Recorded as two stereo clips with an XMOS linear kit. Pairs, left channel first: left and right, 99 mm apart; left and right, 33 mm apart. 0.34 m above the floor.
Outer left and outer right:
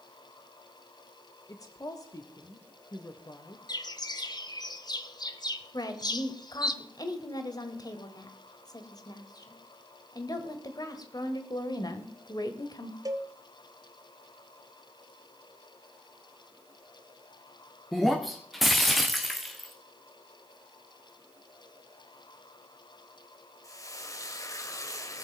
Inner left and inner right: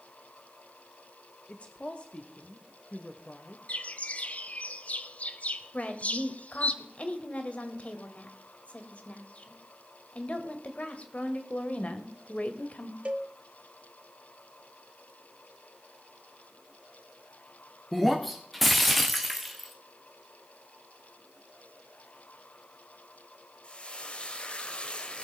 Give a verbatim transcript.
It's Paul speaking, he replied. Bread, meat, coffee, anything that is on the table now, said his master. And don't let the grass grow under... Florina, the raven come... Whoops!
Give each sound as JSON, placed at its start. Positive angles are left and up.
{"t": 1.5, "sound": "a woman speaking", "side_deg": 35, "distance_m": 1.0}
{"t": 3.7, "sound": "a bird", "side_deg": 40, "distance_m": 0.8}
{"t": 5.7, "sound": "a woman speaking", "side_deg": 40, "distance_m": 1.7}
{"t": 11.5, "sound": "a woman speaking", "side_deg": 40, "distance_m": 1.4}
{"t": 13.1, "sound": "a cowbell", "side_deg": -35, "distance_m": 1.0}
{"t": 17.9, "sound": "breaking glass", "side_deg": 0, "distance_m": 1.5}
{"t": 23.6, "sound": "frying", "side_deg": 30, "distance_m": 1.4}